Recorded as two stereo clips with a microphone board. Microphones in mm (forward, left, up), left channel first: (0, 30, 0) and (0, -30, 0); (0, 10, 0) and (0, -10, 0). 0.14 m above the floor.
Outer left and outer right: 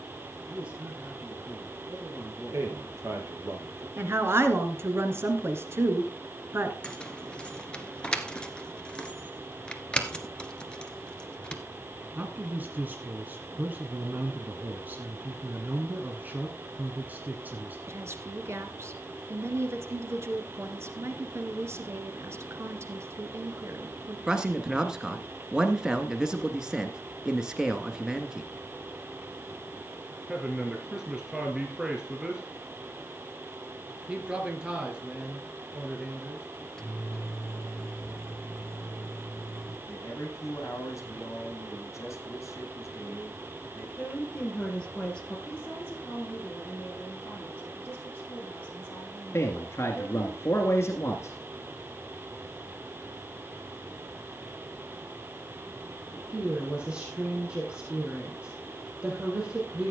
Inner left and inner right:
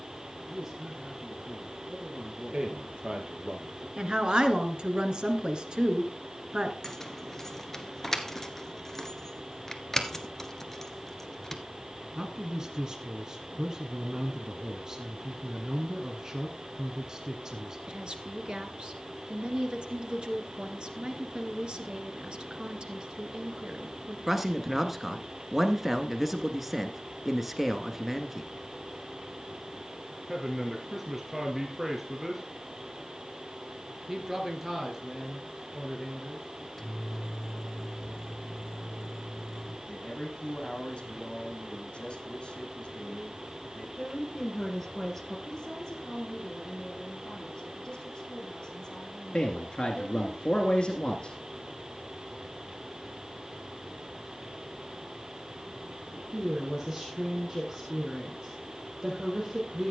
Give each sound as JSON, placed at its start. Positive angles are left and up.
{"t": 0.5, "sound": "a man speaking", "side_deg": -20, "distance_m": 5.5}
{"t": 2.5, "sound": "a man speaking", "side_deg": -50, "distance_m": 4.0}
{"t": 4.0, "sound": "a woman speaking", "side_deg": -45, "distance_m": 1.9}
{"t": 6.8, "sound": "keys jangling", "side_deg": 15, "distance_m": 1.2}
{"t": 12.2, "sound": "a man speaking", "side_deg": -30, "distance_m": 1.5}
{"t": 17.9, "sound": "a woman speaking", "side_deg": -45, "distance_m": 1.9}
{"t": 24.3, "sound": "a man speaking", "side_deg": -10, "distance_m": 1.6}
{"t": 30.3, "sound": "a man speaking", "side_deg": -10, "distance_m": 2.0}
{"t": 34.1, "sound": "a man speaking", "side_deg": -15, "distance_m": 3.0}
{"t": 36.6, "sound": "a microwave", "side_deg": 10, "distance_m": 1.8}
{"t": 39.9, "sound": "a man speaking", "side_deg": 50, "distance_m": 5.5}
{"t": 44.0, "sound": "a woman speaking", "side_deg": 15, "distance_m": 3.5}
{"t": 45.5, "sound": "a woman speaking", "side_deg": 30, "distance_m": 7.5}
{"t": 49.3, "sound": "a man speaking", "side_deg": 45, "distance_m": 1.6}
{"t": 56.3, "sound": "a woman speaking", "side_deg": -20, "distance_m": 4.0}